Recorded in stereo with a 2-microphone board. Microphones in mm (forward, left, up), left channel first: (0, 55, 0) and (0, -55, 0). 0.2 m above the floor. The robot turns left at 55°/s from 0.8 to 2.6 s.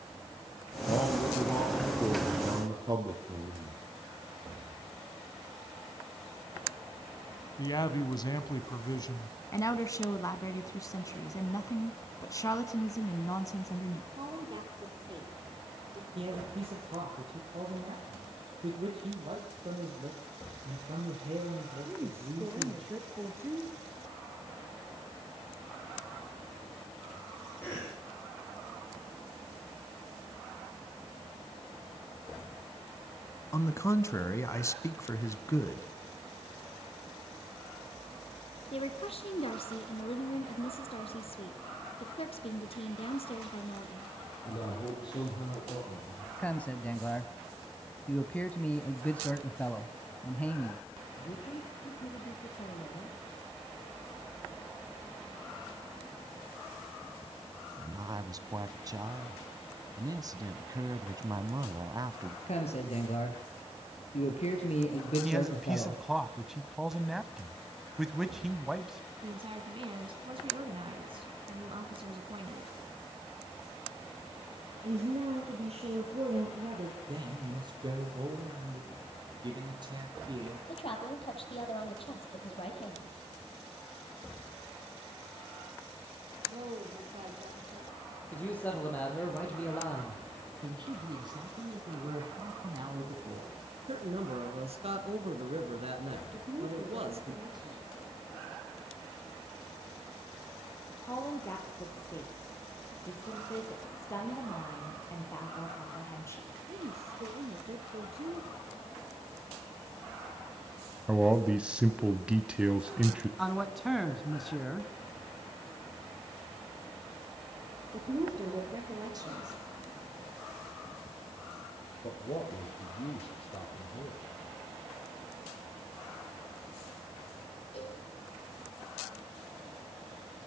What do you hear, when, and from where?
0.9 s a man speaking: 50° left, 4.5 m; by 3.8 s 45° right, 4.5 m
7.6 s a man speaking: 40° left (ahead or behind), 1.6 m
9.5 s a woman speaking: 30° left (ahead or behind), 1.6 m
14.1 s a woman speaking: 45° right (ahead or behind), 5.5 m
16.1 s a man speaking: 55° right (ahead or behind), 5.5 m
21.9 s a woman speaking: 20° right (ahead or behind), 3.5 m
27.6 s a cough: 15° left (ahead or behind), 9.5 m
33.5 s a man speaking: 25° left (ahead or behind), 1.3 m
38.7 s a woman speaking: 60° left (ahead or behind), 2.5 m
44.5 s a man speaking: 40° left (ahead or behind), 8 m
46.4 s a man speaking: 15° left (ahead or behind), 1.0 m
51.2 s a woman speaking: 40° left (ahead or behind), 5 m
57.8 s a woman speaking: 35° right (ahead or behind), 1.2 m
62.5 s a man speaking: 70° left (ahead or behind), 4 m
65.2 s a man speaking: 5° right (ahead or behind), 1.3 m
69.2 s a woman speaking: 50° right (ahead or behind), 2.5 m
74.8 s a woman speaking: 65° right (ahead or behind), 5.5 m
77.1 s a man speaking: 40° right (ahead or behind), 6.5 m
80.7 s a woman speaking: 55° left (ahead or behind), 6.5 m
86.5 s a woman speaking: 65° right (ahead or behind), 6.5 m
88.3 s a man speaking: 15° left (ahead or behind), 7 m
90.6 s a man speaking: 40° right (ahead or behind), 2 m
93.9 s a man speaking: 65° right (ahead or behind), 3 m
96.3 s a woman speaking: 40° right (ahead or behind), 4.5 m
101.0 s a woman speaking: 25° left (ahead or behind), 6 m
106.7 s a woman speaking: 70° right (ahead or behind), 3.5 m
111.1 s a man speaking: 10° right (ahead or behind), 1.1 m
113.4 s a man speaking: centre (ahead or behind), 2.5 m
117.9 s a woman speaking: 35° right (ahead or behind), 5.5 m
122.0 s a man speaking: 65° left (ahead or behind), 5 m
127.7 s a cowbell: 65° left (ahead or behind), 6 m